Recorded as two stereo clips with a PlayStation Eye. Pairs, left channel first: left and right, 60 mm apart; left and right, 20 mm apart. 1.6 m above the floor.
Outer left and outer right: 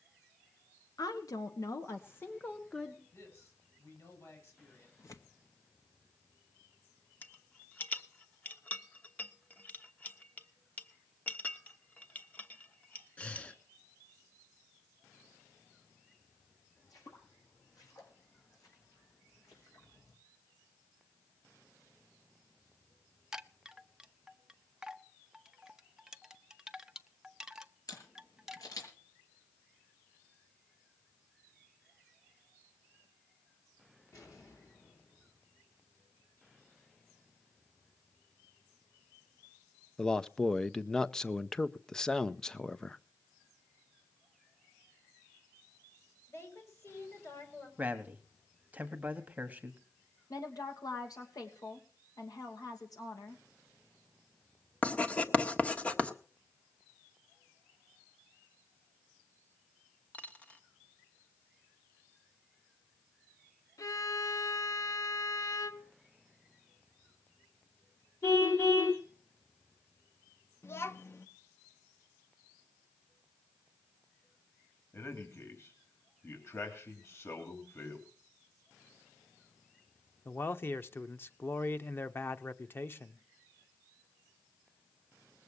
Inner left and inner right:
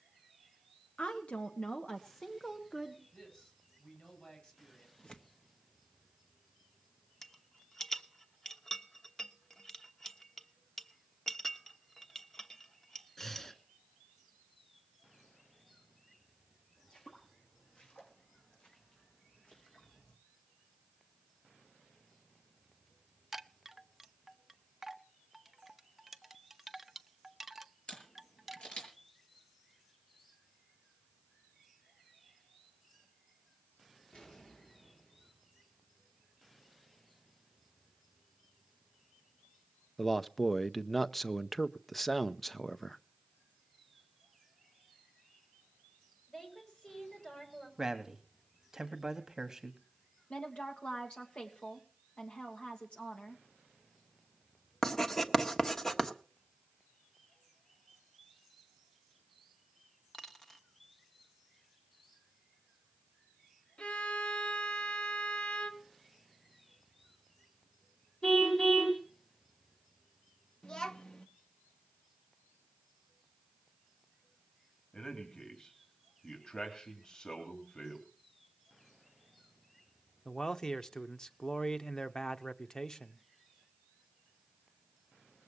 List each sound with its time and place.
1.0 s a woman speaking: 85° left, 1.3 m; by 3.0 s 10° left (ahead or behind), 1.5 m
3.1 s a man speaking: 45° left (ahead or behind), 10 m
5.0 s tearing paper: 55° left (ahead or behind), 1.2 m
7.2 s a rattle: 25° left (ahead or behind), 1.0 m
13.2 s breathing: 25° left (ahead or behind), 2.0 m
16.8 s footsteps: 75° left (ahead or behind), 5.5 m; by 20.1 s 70° left (ahead or behind), 7 m
23.3 s a chime: 10° right (ahead or behind), 0.8 m
27.9 s a camera shutter: 70° left (ahead or behind), 6.5 m
34.1 s an explosion: 55° left (ahead or behind), 8 m
40.0 s a man speaking: 10° left (ahead or behind), 0.6 m
46.3 s a woman speaking: 45° left (ahead or behind), 5.5 m
47.8 s a man speaking: 25° right (ahead or behind), 1.1 m
50.3 s a woman speaking: 80° left, 2.5 m
54.8 s writing: 20° left (ahead or behind), 1.3 m
60.1 s a dropped coin: 20° left (ahead or behind), 1.3 m
63.8 s a violin: 60° left (ahead or behind), 0.8 m
68.2 s a car horn: 55° left (ahead or behind), 5 m
70.6 s a child speaking: 40° left (ahead or behind), 0.8 m
74.9 s a man speaking: 45° left (ahead or behind), 3.5 m
80.2 s a man speaking: 35° left (ahead or behind), 1.0 m